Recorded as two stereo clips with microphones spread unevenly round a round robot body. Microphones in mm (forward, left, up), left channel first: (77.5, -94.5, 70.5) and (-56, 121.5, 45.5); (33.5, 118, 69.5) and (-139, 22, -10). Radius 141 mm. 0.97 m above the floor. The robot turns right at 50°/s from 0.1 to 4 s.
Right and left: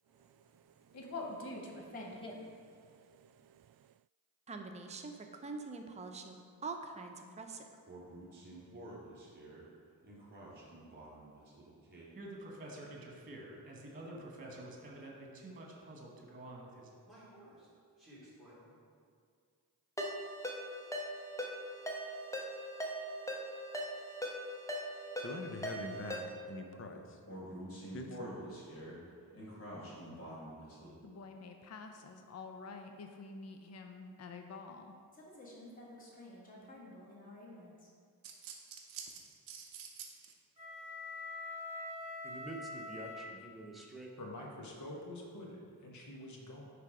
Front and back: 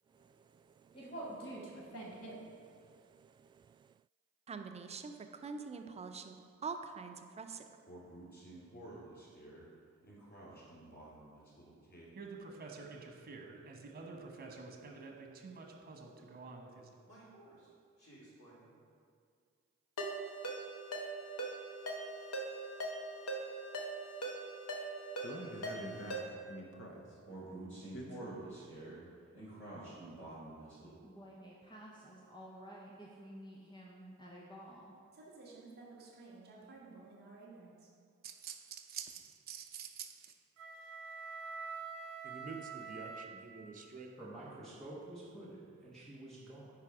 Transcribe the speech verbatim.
It won't do to offend him. Combination for cleansing and polishing all kinds of russet. Or roots seem horribly scared and crouched in the bottom of his little cave. Here the professor interfered, as the other professor was evidently too much puzzled to go on with his... My horse, she explained. Don't even have your back any price. Or roots seem horribly scared and crouched in the bottom of his little... The boy may pass as all right if we meet him at a ball. Suppositions that look strange are pardonable in our ignorance. In the midst of the action, he went astray. Her microscope was hooded, and she was gone.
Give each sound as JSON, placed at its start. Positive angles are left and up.
{"t": 0.9, "sound": "a woman speaking", "azimuth_deg": -50, "distance_m": 1.1}
{"t": 4.5, "sound": "a woman speaking", "azimuth_deg": 180, "distance_m": 0.6}
{"t": 7.9, "sound": "a man speaking", "azimuth_deg": 70, "distance_m": 3.0}
{"t": 12.2, "sound": "a man speaking", "azimuth_deg": 180, "distance_m": 1.0}
{"t": 17.1, "sound": "a man speaking", "azimuth_deg": 30, "distance_m": 3.0}
{"t": 20.0, "sound": "a ringtone", "azimuth_deg": 20, "distance_m": 0.8}
{"t": 25.2, "sound": "a man speaking", "azimuth_deg": -20, "distance_m": 0.7}
{"t": 27.3, "sound": "a man speaking", "azimuth_deg": -20, "distance_m": 2.5}
{"t": 31.0, "sound": "a woman speaking", "azimuth_deg": -55, "distance_m": 0.5}
{"t": 35.1, "sound": "a woman speaking", "azimuth_deg": -120, "distance_m": 1.5}
{"t": 38.2, "sound": "a dropped coin", "azimuth_deg": 155, "distance_m": 0.5}
{"t": 40.6, "sound": "a flute", "azimuth_deg": -155, "distance_m": 1.5}
{"t": 42.2, "sound": "a man speaking", "azimuth_deg": -150, "distance_m": 0.8}
{"t": 44.2, "sound": "a man speaking", "azimuth_deg": -65, "distance_m": 1.2}